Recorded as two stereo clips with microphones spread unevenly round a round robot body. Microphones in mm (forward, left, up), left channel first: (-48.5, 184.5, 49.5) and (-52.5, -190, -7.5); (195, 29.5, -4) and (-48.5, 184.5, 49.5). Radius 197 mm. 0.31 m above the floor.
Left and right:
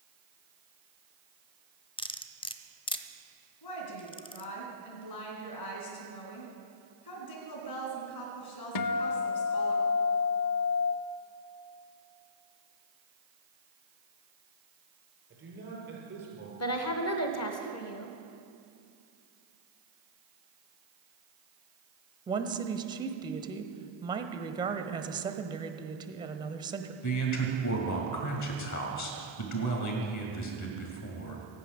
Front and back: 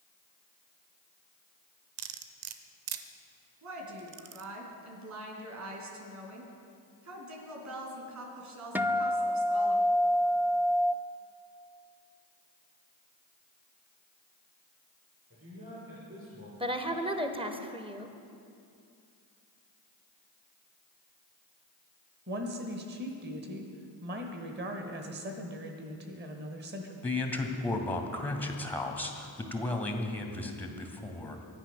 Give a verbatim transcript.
Why do you cry and blind your eyes to knowing how dingle bells and cockle shells and cowslips all are? I do not at this moment. But I have another task for you. One city's chief deity might be regarded as a secondary deity at another center. They entered poor Bob Cratchit's house, the dwelling he had visited before.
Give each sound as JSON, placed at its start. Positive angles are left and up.
{"t": 2.0, "sound": "cutlery clinking", "azimuth_deg": 170, "distance_m": 0.7}
{"t": 3.6, "sound": "a woman speaking", "azimuth_deg": 120, "distance_m": 3.5}
{"t": 8.8, "sound": "a guitar", "azimuth_deg": 55, "distance_m": 0.6}
{"t": 15.3, "sound": "a man speaking", "azimuth_deg": -150, "distance_m": 5.5}
{"t": 16.6, "sound": "a woman speaking", "azimuth_deg": 75, "distance_m": 1.3}
{"t": 22.3, "sound": "a woman speaking", "azimuth_deg": -155, "distance_m": 1.1}
{"t": 27.0, "sound": "a man speaking", "azimuth_deg": 45, "distance_m": 2.0}